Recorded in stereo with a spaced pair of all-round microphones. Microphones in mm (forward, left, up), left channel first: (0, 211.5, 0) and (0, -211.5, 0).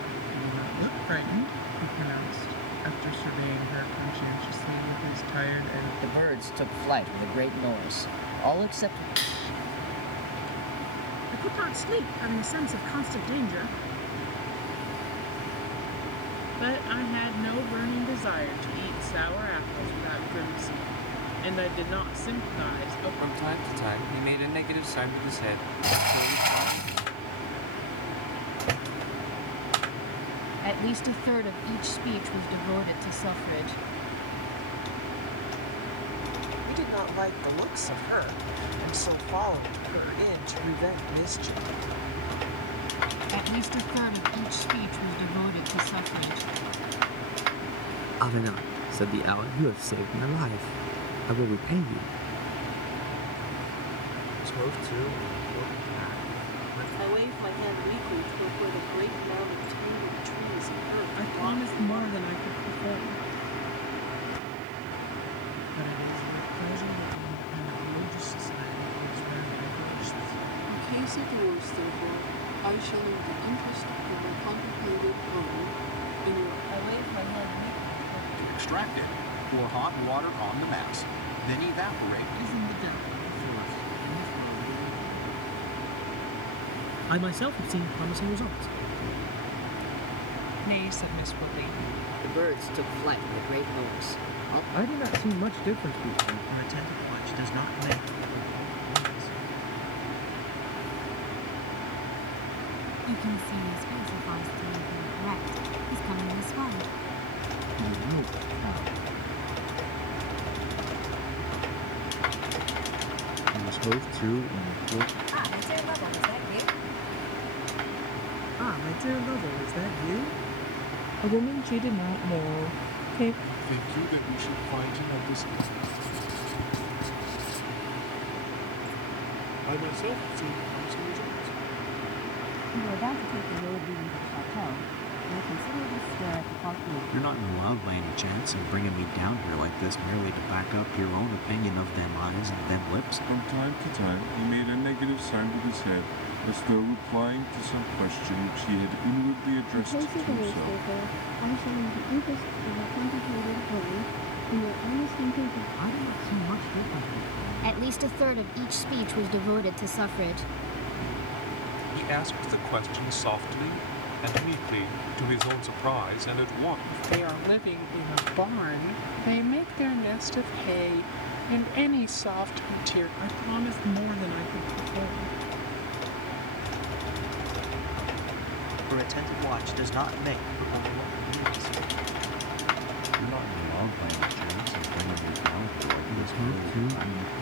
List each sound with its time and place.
0.3 s a woman speaking: 75° right (ahead or behind)
6.0 s a man speaking: 70° right (ahead or behind)
9.2 s a clap: 30° left (ahead or behind)
11.3 s a woman speaking: 35° right (ahead or behind)
16.6 s a woman speaking: 30° left (ahead or behind)
23.2 s a man speaking: 75° right (ahead or behind)
25.8 s a sliding door: 50° left (ahead or behind)
30.6 s a woman speaking: 55° left (ahead or behind)
36.7 s a woman speaking: 80° right
43.3 s a woman speaking: 60° left (ahead or behind)
48.2 s a man speaking: 40° right (ahead or behind)
54.3 s a man speaking: 40° left (ahead or behind)
57.0 s a woman speaking: 60° right (ahead or behind)
61.2 s a woman speaking: 25° left (ahead or behind)
65.8 s a woman speaking: 75° right (ahead or behind)
70.7 s a woman speaking: 60° right (ahead or behind)
76.7 s a woman speaking: 85° left
78.4 s a man speaking: 70° left (ahead or behind)
82.3 s a man speaking: 50° right (ahead or behind)
87.1 s a man speaking: 30° right (ahead or behind)
90.7 s a woman speaking: 45° left (ahead or behind)
92.2 s a man speaking: 40° right (ahead or behind)
94.7 s a man speaking: 25° left (ahead or behind)
96.5 s a man speaking: 65° right (ahead or behind)
103.1 s a woman speaking: 50° right (ahead or behind)
107.8 s a man speaking: 60° right (ahead or behind)
113.5 s a man speaking: 10° left (ahead or behind)
115.3 s a woman speaking: 65° right (ahead or behind)
118.6 s a woman speaking: 5° right (ahead or behind)
121.2 s a woman speaking: 15° left (ahead or behind)
123.4 s a man speaking: 70° left (ahead or behind)
125.5 s writing: 85° left
129.7 s a man speaking: 20° right (ahead or behind)
132.7 s a woman speaking: 5° left (ahead or behind)
137.1 s a man speaking: 45° left (ahead or behind)
143.3 s a man speaking: 70° right (ahead or behind)
149.7 s a woman speaking: 25° left (ahead or behind)
155.8 s a man speaking: 50° left (ahead or behind)
157.6 s a woman speaking: 40° right (ahead or behind)
161.9 s a man speaking: 75° left (ahead or behind)
166.9 s a woman speaking: 85° left
173.2 s a woman speaking: 30° right (ahead or behind)
178.9 s a man speaking: 65° right (ahead or behind)
183.2 s a man speaking: 65° right (ahead or behind)
186.1 s a man speaking: 30° right (ahead or behind)